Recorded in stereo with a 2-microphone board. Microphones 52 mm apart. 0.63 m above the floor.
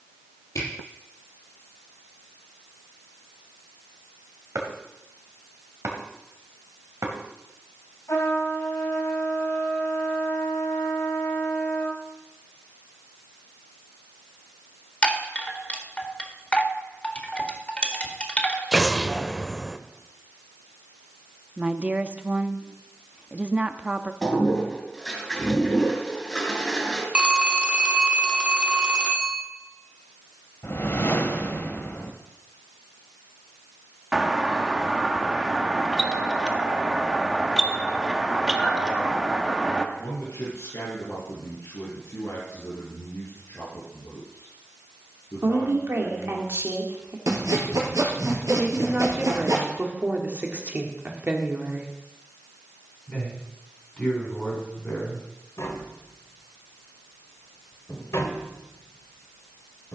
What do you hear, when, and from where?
0.6 s a camera shutter: 65° left (ahead or behind), 6.5 m
4.5 s chopping: 75° right (ahead or behind), 2 m
8.1 s a trumpet: 75° left (ahead or behind), 4 m
15.0 s a chime: 20° left (ahead or behind), 1.9 m
18.7 s an explosion: 10° right (ahead or behind), 0.6 m
21.6 s a woman speaking: 25° right (ahead or behind), 0.7 m
24.2 s a toilet flushing: 10° left (ahead or behind), 2.5 m
27.1 s a phone ringing: 20° right (ahead or behind), 1.5 m
30.6 s a whoosh: 50° left (ahead or behind), 1.5 m
34.1 s a doorbell: 10° right (ahead or behind), 1.1 m
40.0 s a man speaking: 75° left (ahead or behind), 7.5 m
45.4 s a woman speaking: 55° right (ahead or behind), 1.7 m
47.3 s sawing: 80° right, 3 m
48.6 s a woman speaking: 35° right (ahead or behind), 1.8 m
53.1 s a man speaking: 20° left (ahead or behind), 6 m
55.6 s tapping: 75° left (ahead or behind), 2 m